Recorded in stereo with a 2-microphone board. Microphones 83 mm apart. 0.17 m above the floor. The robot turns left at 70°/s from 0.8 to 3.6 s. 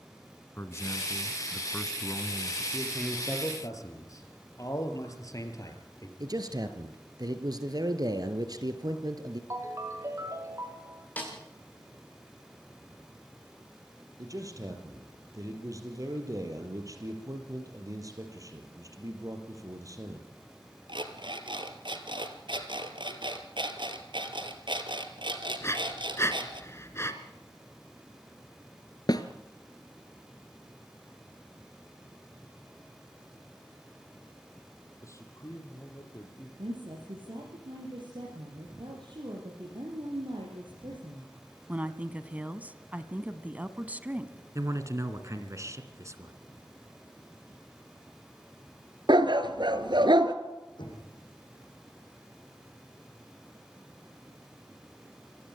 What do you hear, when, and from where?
0.6 s a man speaking: 90° left, 1.5 m; by 2.6 s 40° right, 1.5 m
2.7 s a man speaking: 165° right, 3.5 m; by 6.1 s 135° left, 3.5 m
6.2 s a man speaking: 50° right (ahead or behind), 2.5 m
9.5 s a ringtone: 40° right (ahead or behind), 2.5 m
11.2 s a snare drum: 15° left (ahead or behind), 7.5 m
14.2 s a man speaking: 40° right (ahead or behind), 4.5 m
20.9 s an alarm clock: 75° right (ahead or behind), 2 m
25.6 s breathing: 30° left (ahead or behind), 2 m
29.1 s a snare drum: 55° left (ahead or behind), 1.4 m
35.0 s a man speaking: 40° left (ahead or behind), 4.5 m
36.6 s a woman speaking: 70° right (ahead or behind), 5 m
41.7 s a woman speaking: 20° right (ahead or behind), 1.1 m
44.5 s a man speaking: 40° right (ahead or behind), 2 m
49.1 s a dog barking: 65° right (ahead or behind), 1.4 m
50.8 s knocking: 65° left (ahead or behind), 8 m